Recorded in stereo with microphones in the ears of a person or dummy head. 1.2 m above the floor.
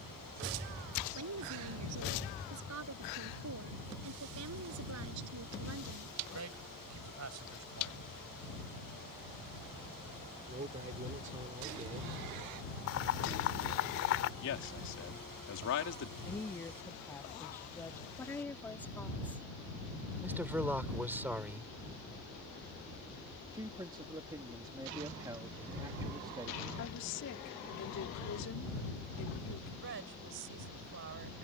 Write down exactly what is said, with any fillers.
When he was nine years old, his father became poor, and the family was obliged to move to London. Right. That's a good point. No bag limits on all day. Yes, I said. As right as the... Many years had passed since she said... What are your boy's faults? Mister Verloc was sorry. Two principal opinions may be upheld in the actual state. I was sick and in prison.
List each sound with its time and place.
1.1 s a woman speaking: 85° right; by 6.2 s 75° right (ahead or behind)
6.3 s a man speaking: 80° right
10.5 s a man speaking: 35° right (ahead or behind)
12.9 s boiling: 65° left (ahead or behind)
14.4 s a man speaking: 60° left (ahead or behind)
16.2 s a woman speaking: 10° left (ahead or behind)
18.2 s a woman speaking: 10° left (ahead or behind)
20.2 s a man speaking: 10° right (ahead or behind)
23.5 s a man speaking: 20° right (ahead or behind)
26.8 s a woman speaking: 60° left (ahead or behind)
29.8 s a woman speaking: 65° right (ahead or behind)